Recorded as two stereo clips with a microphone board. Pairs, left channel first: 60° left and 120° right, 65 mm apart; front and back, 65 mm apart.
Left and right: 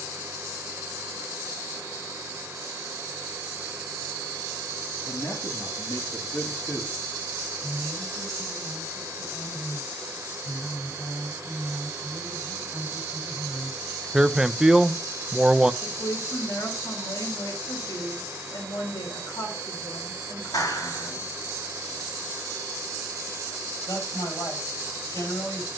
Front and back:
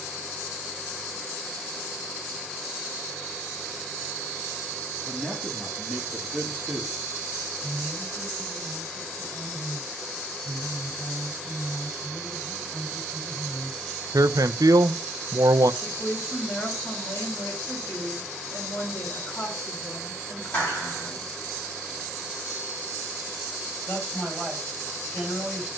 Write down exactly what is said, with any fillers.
The method must make the good too. Pear Pamphile, more one. Agreed from Marathon Lane right for dude, and one day a coffee joint from Coffee Joint. That's my life. Generally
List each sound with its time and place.
5.1 s a man speaking: 80° left, 3.5 m; by 6.9 s 125° left, 2.5 m
7.6 s a woman speaking: 35° left, 5.5 m
14.1 s a man speaking: 160° left, 0.6 m
15.8 s a woman speaking: 50° left, 5 m
20.5 s a clap: 60° left, 7.5 m
23.9 s a man speaking: 65° left, 6.5 m